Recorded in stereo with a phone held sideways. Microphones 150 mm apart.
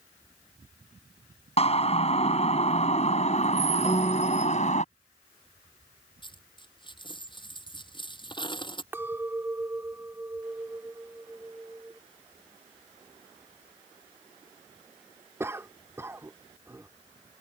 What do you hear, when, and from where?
1.6 s a siren: 45° left (ahead or behind); by 4.8 s 50° left (ahead or behind)
3.9 s a piano: 35° left (ahead or behind)
6.2 s a dropped coin: 30° left (ahead or behind)
8.9 s a clink: 15° right (ahead or behind)
15.4 s a cough: 15° right (ahead or behind)